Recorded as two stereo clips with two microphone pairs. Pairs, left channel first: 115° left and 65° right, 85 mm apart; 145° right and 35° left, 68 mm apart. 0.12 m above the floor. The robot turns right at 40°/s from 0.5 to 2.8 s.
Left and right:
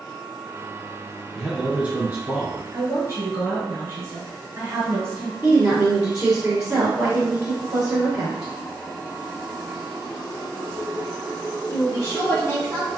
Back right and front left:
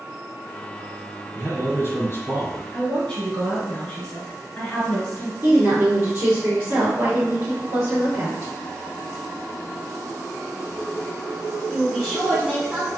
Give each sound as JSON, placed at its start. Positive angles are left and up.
{"t": 1.4, "sound": "a man speaking", "azimuth_deg": -150, "distance_m": 1.9}
{"t": 2.7, "sound": "a woman speaking", "azimuth_deg": -90, "distance_m": 1.4}
{"t": 5.4, "sound": "a woman speaking", "azimuth_deg": 5, "distance_m": 1.8}
{"t": 11.7, "sound": "a woman speaking", "azimuth_deg": 100, "distance_m": 1.4}